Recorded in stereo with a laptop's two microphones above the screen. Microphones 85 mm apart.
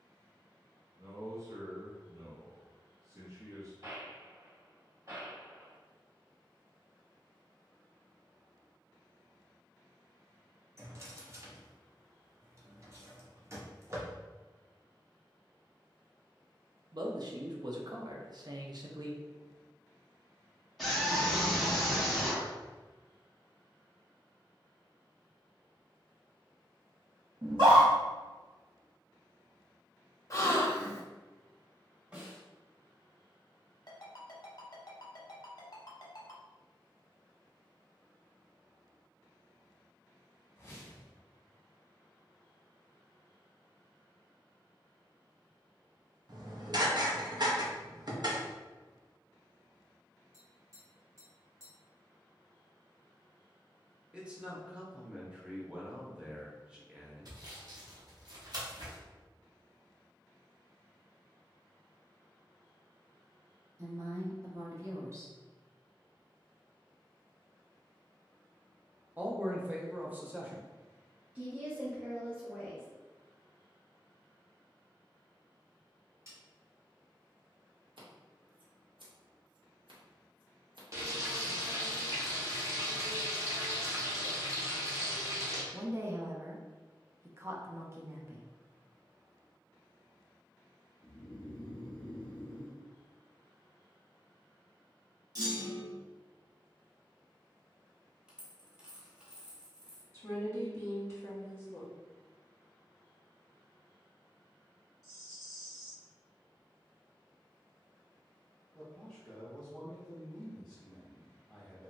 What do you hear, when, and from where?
1.0 s a man speaking: 40° right (ahead or behind), 0.7 m
3.8 s a gunshot: 40° right (ahead or behind), 1.4 m
10.8 s a drawer: 35° right (ahead or behind), 0.7 m
16.9 s a man speaking: 55° right (ahead or behind), 0.5 m
20.8 s a scream: centre (ahead or behind), 1.5 m
27.4 s a scream: 70° right (ahead or behind), 1.3 m
30.3 s a gasp: 40° left (ahead or behind), 0.7 m
32.1 s a snare drum: 15° right (ahead or behind), 1.9 m
33.9 s a ringtone: 55° left (ahead or behind), 0.8 m
40.5 s a whoosh: 35° left (ahead or behind), 1.2 m
46.3 s dishes clattering: 55° right (ahead or behind), 0.5 m
50.3 s tapping: 30° left (ahead or behind), 1.4 m
54.1 s a man speaking: 10° right (ahead or behind), 0.6 m
57.2 s sawing: 50° right (ahead or behind), 0.9 m
63.8 s a woman speaking: 35° right (ahead or behind), 0.8 m
69.2 s a man speaking: 20° right (ahead or behind), 0.5 m
71.3 s a woman speaking: 15° right (ahead or behind), 0.8 m
76.3 s a snare drum: 35° right (ahead or behind), 0.9 m
78.0 s scissors: 75° right (ahead or behind), 0.8 m
80.9 s frying: 40° right (ahead or behind), 0.6 m
85.7 s a woman speaking: 30° right (ahead or behind), 0.5 m
91.0 s snoring: 65° left (ahead or behind), 0.6 m
95.3 s a clunk: 50° right (ahead or behind), 1.0 m
98.3 s a dropped coin: 10° right (ahead or behind), 1.0 m
100.1 s a woman speaking: 30° left (ahead or behind), 1.4 m
105.0 s a rattle: 5° right (ahead or behind), 1.9 m
108.8 s a man speaking: 5° left (ahead or behind), 1.0 m